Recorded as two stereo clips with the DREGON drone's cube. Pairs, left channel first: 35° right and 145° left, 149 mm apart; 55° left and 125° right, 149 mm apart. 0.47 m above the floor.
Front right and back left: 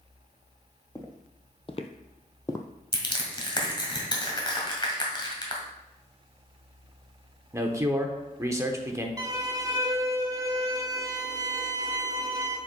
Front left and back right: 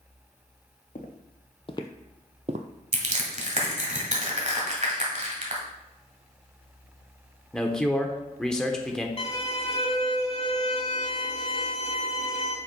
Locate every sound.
0.9 s footsteps: 30° left, 1.5 m; by 2.7 s 105° right, 0.8 m
2.9 s crushing: 90° right, 1.6 m
7.5 s a man speaking: 130° left, 0.7 m
9.2 s a violin: 85° left, 1.1 m